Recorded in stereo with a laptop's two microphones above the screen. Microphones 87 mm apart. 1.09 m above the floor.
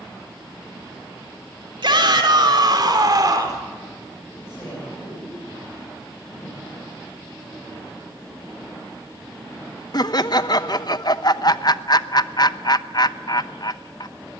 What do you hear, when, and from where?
1.8 s a shout: 60° right (ahead or behind), 2.5 m; by 3.6 s 45° right (ahead or behind), 3 m
4.4 s a man speaking: 25° left (ahead or behind), 5.5 m
9.9 s laughter: 50° left (ahead or behind), 0.8 m